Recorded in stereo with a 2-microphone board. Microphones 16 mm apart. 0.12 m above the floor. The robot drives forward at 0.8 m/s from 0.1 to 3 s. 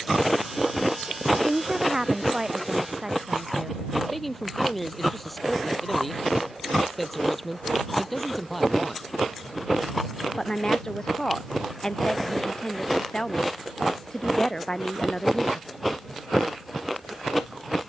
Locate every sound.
1.4 s a woman speaking: 40° right (ahead or behind); by 3.8 s 35° right (ahead or behind)
4.1 s a man speaking: 10° left (ahead or behind)
10.4 s a woman speaking: 30° left (ahead or behind)